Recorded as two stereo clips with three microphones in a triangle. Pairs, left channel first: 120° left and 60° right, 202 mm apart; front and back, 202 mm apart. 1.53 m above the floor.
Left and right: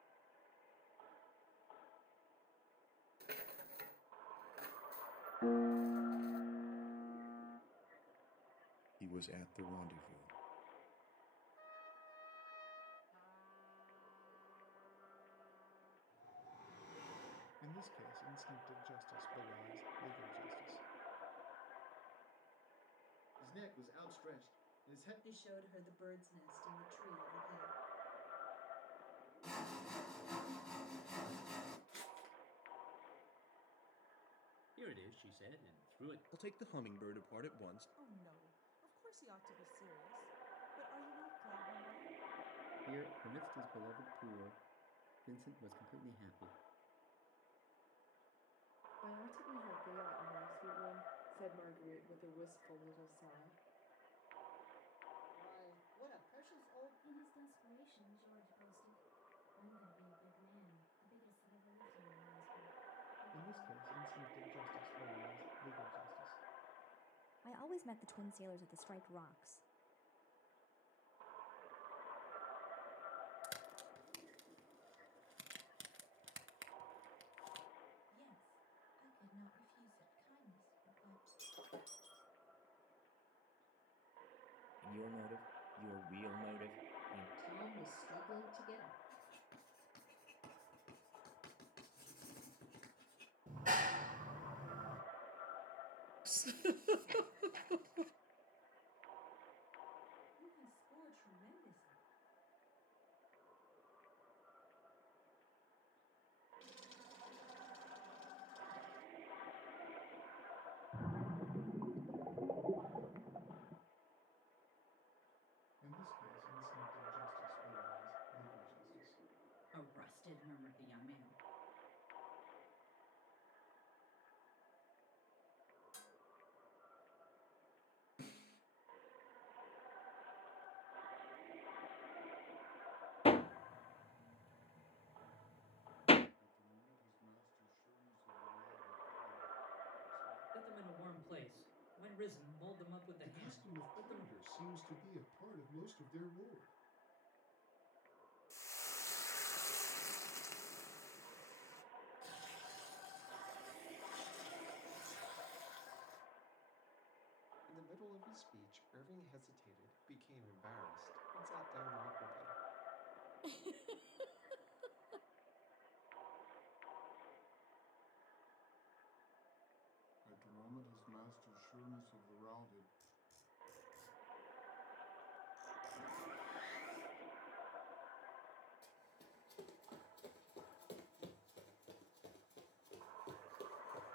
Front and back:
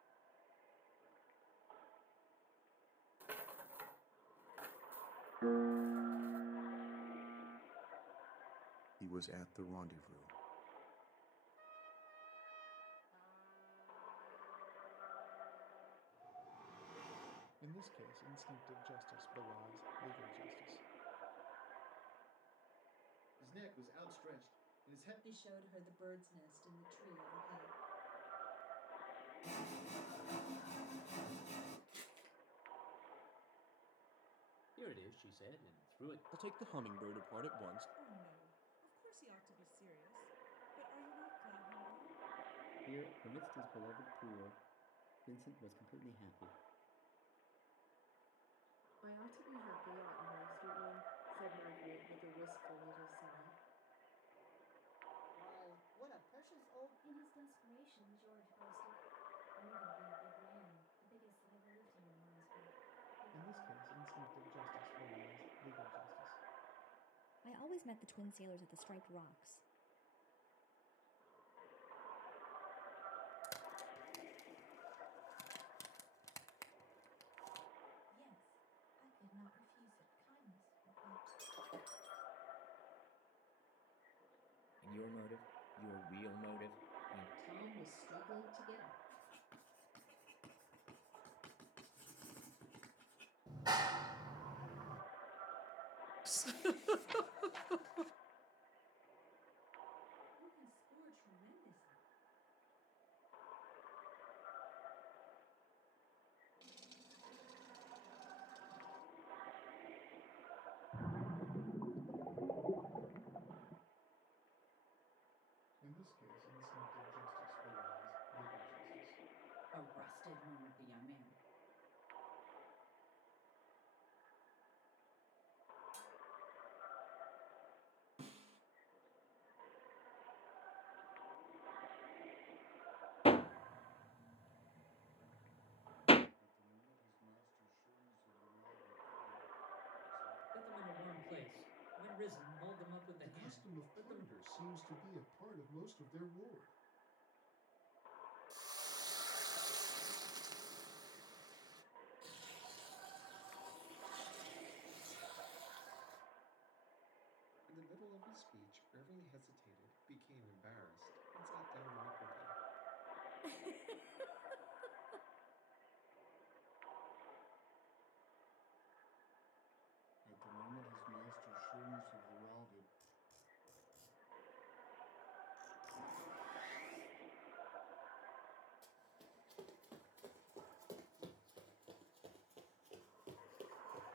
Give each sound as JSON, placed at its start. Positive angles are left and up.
{"t": 3.2, "sound": "a rattle", "azimuth_deg": -100, "distance_m": 0.9}
{"t": 5.4, "sound": "a piano", "azimuth_deg": 160, "distance_m": 1.8}
{"t": 9.0, "sound": "a man speaking", "azimuth_deg": 75, "distance_m": 0.7}
{"t": 11.6, "sound": "a trumpet", "azimuth_deg": -170, "distance_m": 2.5}
{"t": 13.1, "sound": "a trumpet", "azimuth_deg": 75, "distance_m": 7.5}
{"t": 16.1, "sound": "a whoosh", "azimuth_deg": 85, "distance_m": 5.5}
{"t": 17.6, "sound": "a man speaking", "azimuth_deg": 115, "distance_m": 0.9}
{"t": 23.4, "sound": "a man speaking", "azimuth_deg": 140, "distance_m": 2.5}
{"t": 25.2, "sound": "a woman speaking", "azimuth_deg": 115, "distance_m": 3.0}
{"t": 29.4, "sound": "sawing", "azimuth_deg": 35, "distance_m": 1.8}
{"t": 31.9, "sound": "crumpling", "azimuth_deg": 115, "distance_m": 6.5}
{"t": 34.8, "sound": "a man speaking", "azimuth_deg": -70, "distance_m": 1.4}
{"t": 36.3, "sound": "a man speaking", "azimuth_deg": 120, "distance_m": 0.7}
{"t": 38.0, "sound": "a woman speaking", "azimuth_deg": -135, "distance_m": 1.5}
{"t": 42.9, "sound": "a man speaking", "azimuth_deg": -55, "distance_m": 0.9}
{"t": 49.0, "sound": "a woman speaking", "azimuth_deg": 175, "distance_m": 4.0}
{"t": 55.4, "sound": "a man speaking", "azimuth_deg": 75, "distance_m": 3.5}
{"t": 57.0, "sound": "a woman speaking", "azimuth_deg": 90, "distance_m": 5.5}
{"t": 63.3, "sound": "a man speaking", "azimuth_deg": -175, "distance_m": 0.9}
{"t": 67.4, "sound": "a woman speaking", "azimuth_deg": 45, "distance_m": 0.8}
{"t": 73.4, "sound": "a crack", "azimuth_deg": -75, "distance_m": 1.1}
{"t": 78.1, "sound": "a woman speaking", "azimuth_deg": 80, "distance_m": 7.5}
{"t": 81.3, "sound": "breaking glass", "azimuth_deg": 115, "distance_m": 6.0}
{"t": 84.8, "sound": "a man speaking", "azimuth_deg": -20, "distance_m": 0.7}
{"t": 87.4, "sound": "a woman speaking", "azimuth_deg": 170, "distance_m": 2.5}
{"t": 89.1, "sound": "writing", "azimuth_deg": 80, "distance_m": 6.0}
{"t": 93.5, "sound": "a clap", "azimuth_deg": -110, "distance_m": 2.0}
{"t": 96.2, "sound": "a giggle", "azimuth_deg": -90, "distance_m": 0.7}
{"t": 100.4, "sound": "a woman speaking", "azimuth_deg": -165, "distance_m": 3.5}
{"t": 106.6, "sound": "frying", "azimuth_deg": 110, "distance_m": 9.0}
{"t": 110.9, "sound": "a splash", "azimuth_deg": -30, "distance_m": 0.7}
{"t": 115.8, "sound": "a man speaking", "azimuth_deg": 110, "distance_m": 6.5}
{"t": 119.7, "sound": "a woman speaking", "azimuth_deg": 105, "distance_m": 6.0}
{"t": 125.9, "sound": "dishes clattering", "azimuth_deg": 125, "distance_m": 4.0}
{"t": 128.2, "sound": "a snare drum", "azimuth_deg": 130, "distance_m": 2.0}
{"t": 133.2, "sound": "hammering", "azimuth_deg": 65, "distance_m": 0.6}
{"t": 136.4, "sound": "a man speaking", "azimuth_deg": 145, "distance_m": 3.5}
{"t": 140.5, "sound": "a man speaking", "azimuth_deg": 155, "distance_m": 4.5}
{"t": 143.2, "sound": "a man speaking", "azimuth_deg": 75, "distance_m": 7.0}
{"t": 148.5, "sound": "frying", "azimuth_deg": 165, "distance_m": 0.7}
{"t": 152.2, "sound": "tearing paper", "azimuth_deg": 115, "distance_m": 3.0}
{"t": 157.7, "sound": "a man speaking", "azimuth_deg": -150, "distance_m": 2.5}
{"t": 163.4, "sound": "a giggle", "azimuth_deg": -105, "distance_m": 0.6}
{"t": 170.2, "sound": "a man speaking", "azimuth_deg": 50, "distance_m": 2.5}
{"t": 173.0, "sound": "cutlery clinking", "azimuth_deg": 85, "distance_m": 6.0}
{"t": 175.9, "sound": "a zipper", "azimuth_deg": 130, "distance_m": 5.5}
{"t": 178.8, "sound": "running footsteps", "azimuth_deg": 90, "distance_m": 4.0}